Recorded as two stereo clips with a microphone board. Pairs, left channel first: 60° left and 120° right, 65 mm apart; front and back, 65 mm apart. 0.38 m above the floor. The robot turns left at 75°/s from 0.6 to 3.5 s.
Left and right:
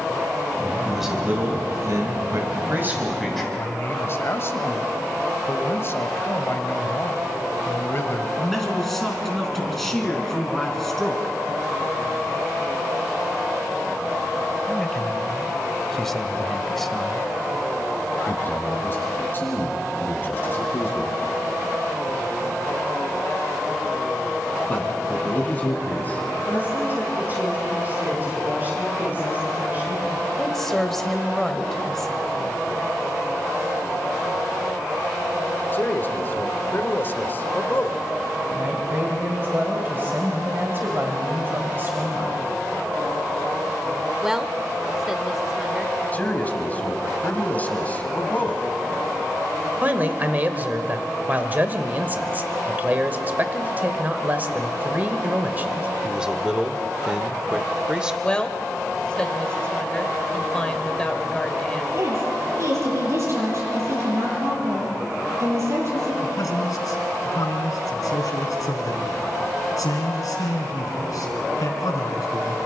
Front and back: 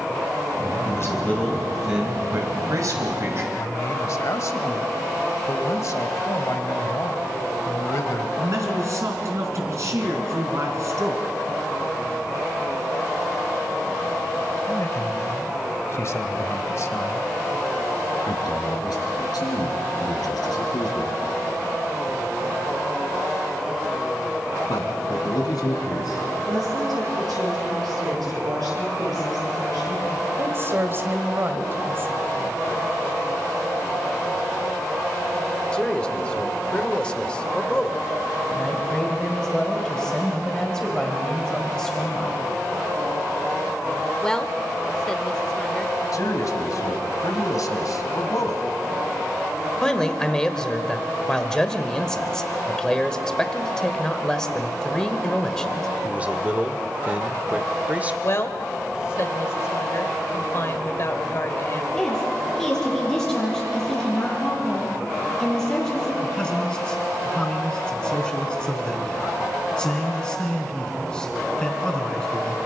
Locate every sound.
0.8 s a man speaking: 25° right, 2.5 m; by 3.5 s 140° left, 2.5 m
3.5 s a man speaking: 20° left, 1.8 m
8.4 s a man speaking: 145° left, 3.5 m
14.7 s a man speaking: 25° right, 1.4 m
18.2 s a man speaking: 5° left, 5 m
24.7 s a man speaking: 5° right, 4 m
26.5 s a woman speaking: straight behind, 9 m
30.4 s a woman speaking: 145° left, 1.7 m
35.7 s a man speaking: 60° left, 1.5 m
38.5 s a man speaking: 75° right, 2 m
44.2 s a woman speaking: 55° right, 0.8 m
46.1 s a man speaking: straight ahead, 2.5 m
49.8 s a man speaking: 75° right, 1.4 m
56.0 s a man speaking: 175° right, 0.8 m
58.2 s a woman speaking: 5° right, 1.6 m
61.9 s a woman speaking: 80° right, 8.5 m
66.2 s a man speaking: 80° left, 4 m